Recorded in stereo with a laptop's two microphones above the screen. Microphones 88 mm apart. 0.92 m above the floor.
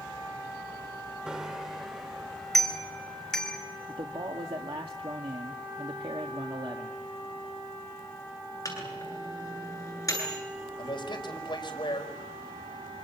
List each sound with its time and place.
1.3 s a bicycle bell: 10° right (ahead or behind), 2 m; by 3.6 s 10° left (ahead or behind), 4.5 m
3.9 s a man speaking: 70° right (ahead or behind), 1.6 m
8.7 s a microwave: 40° left (ahead or behind), 9.5 m
10.8 s a man speaking: 60° left (ahead or behind), 5 m